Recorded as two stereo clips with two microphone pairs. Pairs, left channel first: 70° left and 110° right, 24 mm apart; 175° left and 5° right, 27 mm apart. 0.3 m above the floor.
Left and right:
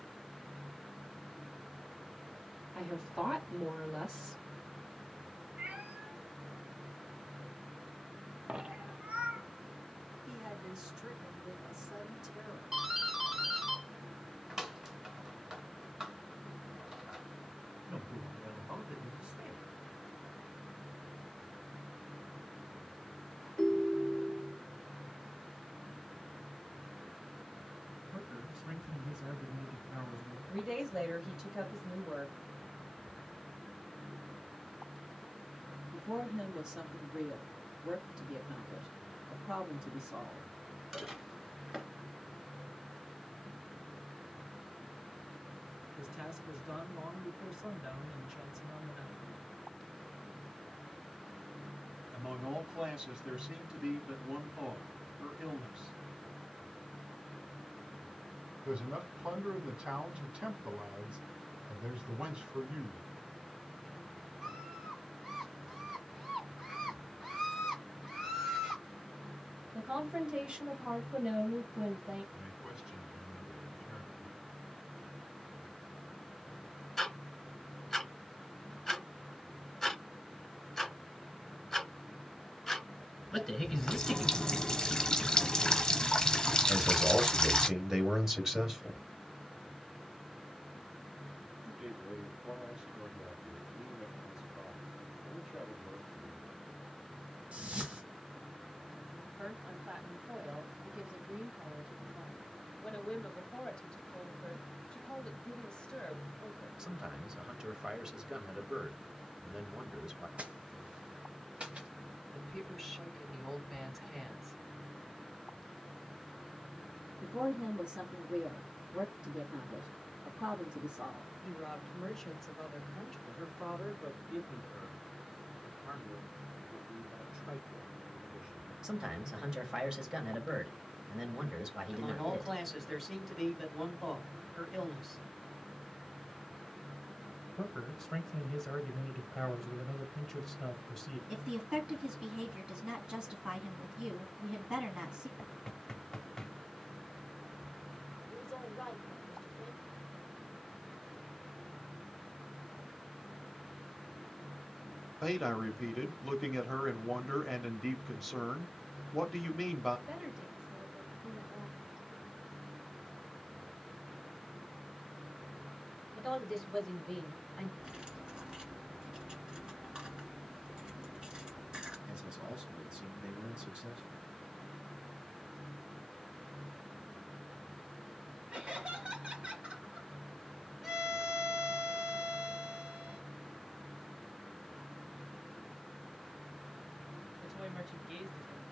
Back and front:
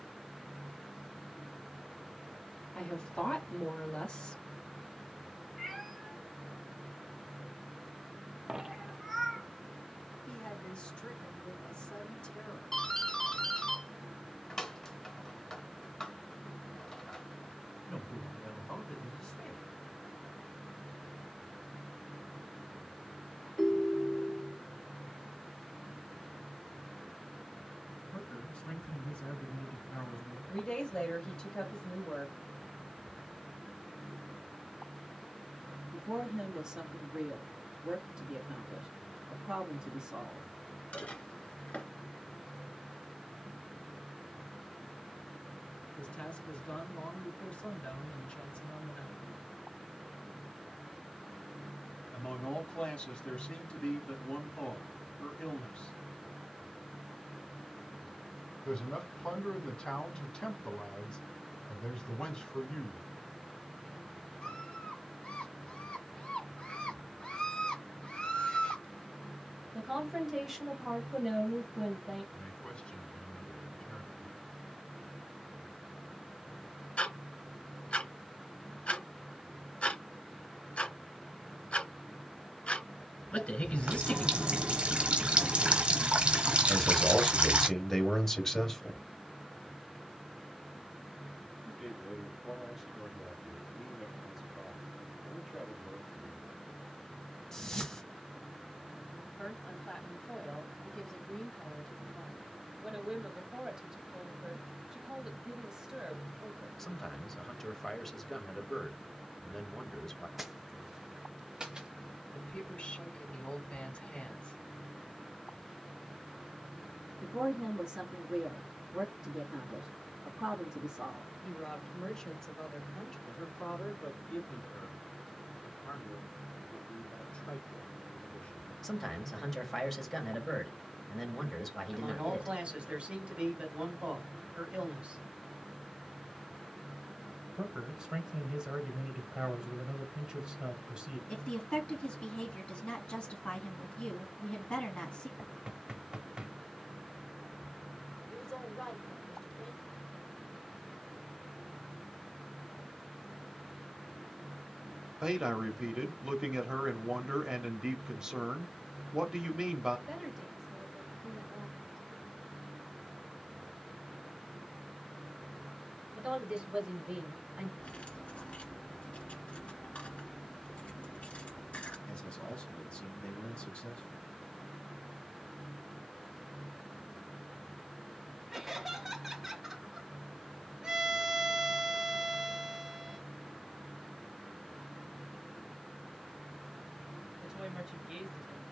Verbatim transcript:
I have thought more or less. He had been stricken with a sudden terror. No, how did he stay? Parker, strengthening his argumentative powers. Three days later, he took up his new work. Before him was something real, work to be accomplished, a problem to be solved. His task was done long before sundown and chancing on the night. Among all classes, there seemed to be but one thought, her illness. There's enough plunder in the town to tempt the lads, and there's the wench for you. The confrontation of Harquanon with Gwynplaine. Any questions on the return? What the heck is this thing? As was also they seemed they were unsuccessful. Burnt unflattened foil gives a green color to the fun. When a whim of authority took hold of her, she called it giving a stir with poker. Sometimes a hunter fires his gun at a bird, and then wonders why. The paper shook in the old man's hands. Before him was something real, work to be accomplished, a problem to be solved. He robbed merchants of other countries. Her father, but given her a carnival would be a trifle. Sometimes a hunter fires his gun at a bird, and then wonders why he did not hit it. Among all classes, there seemed to be but one thought, her illness. Parker, strengthening his argumentative powers with another pinch of snuff, proceeded. If the effect of his behavior does not justify him with you, we had better not see it. It was all right, Mister Flint. Fate, I repeated, looking at her in wonder and in deep concern. What do you mean by... Better days, but all this was in vain. I... As has also been seen, they were unsuccessful. Merchant gazed at him,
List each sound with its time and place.
2.8 s a woman speaking: 165° right, 2.0 m
5.6 s a cat meowing: 100° right, 1.3 m
8.5 s a dropped coin: 65° right, 0.6 m
10.3 s a woman speaking: 165° right, 2 m
12.7 s a doorbell: 155° right, 1.4 m
17.8 s a man speaking: 130° right, 2.0 m
23.6 s a ringtone: 105° left, 0.7 m
28.1 s a man speaking: 170° right, 3 m
30.5 s a woman speaking: 170° right, 1.6 m
35.9 s a woman speaking: 60° right, 1.9 m
40.9 s dishes clattering: straight behind, 2.5 m
46.0 s a man speaking: 175° right, 3 m
52.1 s a man speaking: 160° right, 2.0 m
58.6 s a man speaking: 145° right, 1.8 m
64.4 s a scream: 175° right, 1.8 m
69.7 s a woman speaking: 80° right, 1.2 m
72.3 s a man speaking: 170° right, 3 m
77.0 s ticking: 155° left, 2.5 m
83.6 s a running tap: 15° left, 1.1 m
86.7 s a man speaking: 155° right, 1.3 m
91.7 s a man speaking: 85° right, 1.6 m
97.5 s a whoosh: 125° right, 1.7 m
99.4 s a woman speaking: 130° right, 2 m
102.8 s a woman speaking: 40° left, 1.1 m
106.8 s a man speaking: 125° right, 0.9 m
110.4 s footsteps: 90° right, 0.6 m; by 111.9 s 65° right, 1.5 m
112.3 s a woman speaking: 165° left, 2.5 m
117.2 s a woman speaking: 60° right, 1.9 m
121.4 s a woman speaking: 135° left, 1.0 m
123.3 s a man speaking: straight behind, 2.5 m
128.8 s a man speaking: 125° right, 1.4 m
131.9 s a man speaking: 20° right, 1.6 m
137.6 s a man speaking: 5° left, 1.5 m
141.3 s a woman speaking: 160° right, 2.5 m
145.4 s knocking: 10° left, 0.7 m
148.3 s a woman speaking: 125° left, 1.1 m
155.2 s a man speaking: 15° right, 0.9 m
160.1 s a woman speaking: 80° right, 1.1 m
166.1 s a woman speaking: 20° right, 1.6 m
167.8 s cutlery clinking: 160° right, 1.8 m
172.1 s a man speaking: 160° right, 2.5 m
178.5 s laughter: 85° right, 1.5 m
180.8 s a violin: 50° right, 1.9 m
187.4 s a woman speaking: 35° right, 1.5 m